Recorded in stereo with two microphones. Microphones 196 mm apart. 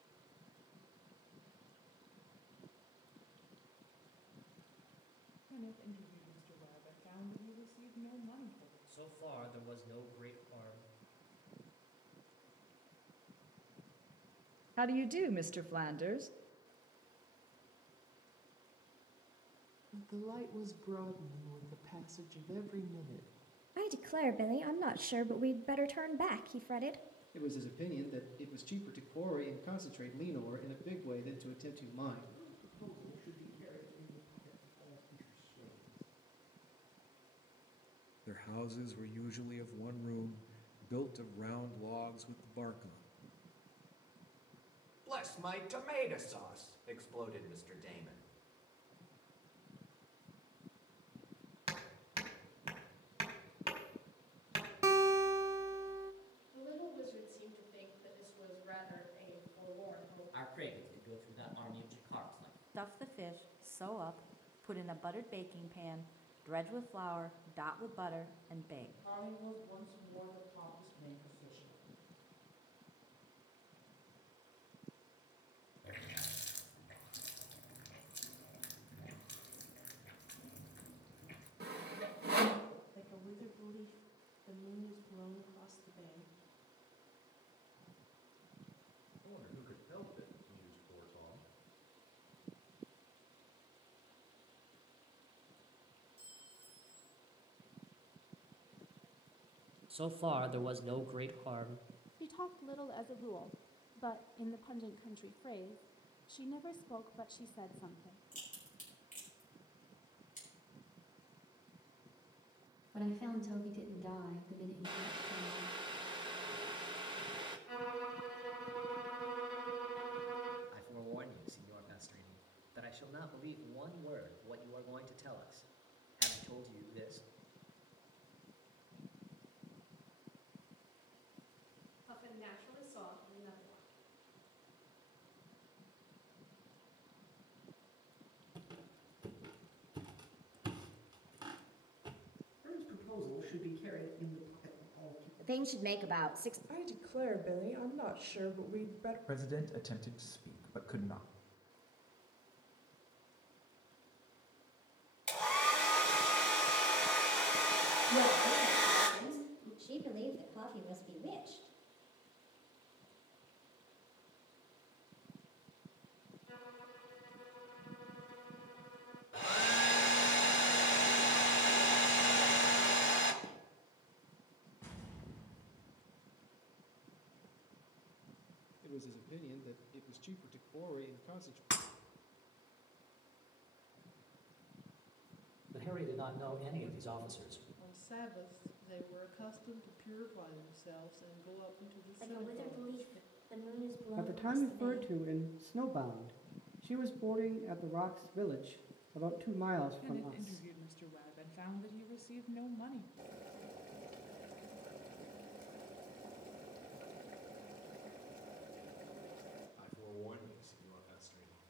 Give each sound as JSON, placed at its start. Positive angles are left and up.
{"t": 5.5, "sound": "a woman speaking", "side_deg": 45, "distance_m": 1.2}
{"t": 8.9, "sound": "a man speaking", "side_deg": 65, "distance_m": 1.9}
{"t": 14.8, "sound": "a woman speaking", "side_deg": -45, "distance_m": 0.5}
{"t": 19.9, "sound": "a woman speaking", "side_deg": -15, "distance_m": 1.0}
{"t": 23.8, "sound": "a woman speaking", "side_deg": -45, "distance_m": 0.6}
{"t": 27.3, "sound": "a man speaking", "side_deg": 45, "distance_m": 1.0}
{"t": 32.3, "sound": "a man speaking", "side_deg": 75, "distance_m": 2.0}
{"t": 38.3, "sound": "a man speaking", "side_deg": 55, "distance_m": 0.6}
{"t": 45.1, "sound": "a man speaking", "side_deg": -5, "distance_m": 2.5}
{"t": 51.7, "sound": "hammering", "side_deg": -30, "distance_m": 2.5}
{"t": 54.8, "sound": "a guitar", "side_deg": -15, "distance_m": 0.9}
{"t": 56.5, "sound": "a woman speaking", "side_deg": 60, "distance_m": 4.5}
{"t": 60.3, "sound": "a man speaking", "side_deg": 80, "distance_m": 2.5}
{"t": 62.8, "sound": "a woman speaking", "side_deg": -10, "distance_m": 0.7}
{"t": 69.0, "sound": "a woman speaking", "side_deg": 85, "distance_m": 6.5}
{"t": 75.8, "sound": "a running tap", "side_deg": 60, "distance_m": 1.2}
{"t": 81.6, "sound": "sawing", "side_deg": -55, "distance_m": 1.1}
{"t": 83.0, "sound": "a woman speaking", "side_deg": 15, "distance_m": 3.5}
{"t": 89.2, "sound": "a man speaking", "side_deg": 70, "distance_m": 3.5}
{"t": 96.2, "sound": "a clink", "side_deg": 55, "distance_m": 4.5}
{"t": 99.9, "sound": "a man speaking", "side_deg": -30, "distance_m": 0.7}
{"t": 102.2, "sound": "a woman speaking", "side_deg": 25, "distance_m": 0.6}
{"t": 108.3, "sound": "a crack", "side_deg": 40, "distance_m": 4.5}
{"t": 112.9, "sound": "a woman speaking", "side_deg": 5, "distance_m": 4.5}
{"t": 114.8, "sound": "boiling", "side_deg": -25, "distance_m": 1.3}
{"t": 117.7, "sound": "a violin", "side_deg": 0, "distance_m": 2.5}
{"t": 120.7, "sound": "a man speaking", "side_deg": -75, "distance_m": 1.2}
{"t": 126.2, "sound": "frying", "side_deg": 75, "distance_m": 1.1}
{"t": 132.1, "sound": "a woman speaking", "side_deg": 30, "distance_m": 7.0}
{"t": 138.6, "sound": "a squeak", "side_deg": -20, "distance_m": 0.8}
{"t": 142.6, "sound": "a man speaking", "side_deg": 75, "distance_m": 5.5}
{"t": 145.4, "sound": "a woman speaking", "side_deg": -50, "distance_m": 0.8}
{"t": 146.7, "sound": "a woman speaking", "side_deg": -55, "distance_m": 1.2}
{"t": 149.3, "sound": "a man speaking", "side_deg": 20, "distance_m": 1.1}
{"t": 155.3, "sound": "a hair dryer", "side_deg": 5, "distance_m": 2.5}
{"t": 158.1, "sound": "a woman speaking", "side_deg": 65, "distance_m": 5.5}
{"t": 159.8, "sound": "a woman speaking", "side_deg": -25, "distance_m": 4.0}
{"t": 166.5, "sound": "a violin", "side_deg": 25, "distance_m": 1.2}
{"t": 169.3, "sound": "a hair dryer", "side_deg": 75, "distance_m": 1.2}
{"t": 173.4, "sound": "a gunshot", "side_deg": 35, "distance_m": 0.9}
{"t": 174.8, "sound": "an explosion", "side_deg": 10, "distance_m": 2.5}
{"t": 178.8, "sound": "a man speaking", "side_deg": 35, "distance_m": 0.8}
{"t": 181.7, "sound": "breaking glass", "side_deg": 70, "distance_m": 1.0}
{"t": 185.7, "sound": "a man speaking", "side_deg": -20, "distance_m": 2.5}
{"t": 187.8, "sound": "a woman speaking", "side_deg": 45, "distance_m": 1.0}
{"t": 192.2, "sound": "a woman speaking", "side_deg": -15, "distance_m": 3.5}
{"t": 194.2, "sound": "a man speaking", "side_deg": -35, "distance_m": 0.7}
{"t": 200.0, "sound": "a woman speaking", "side_deg": 55, "distance_m": 0.9}
{"t": 203.2, "sound": "boiling", "side_deg": -45, "distance_m": 1.5}
{"t": 209.8, "sound": "a man speaking", "side_deg": 35, "distance_m": 2.5}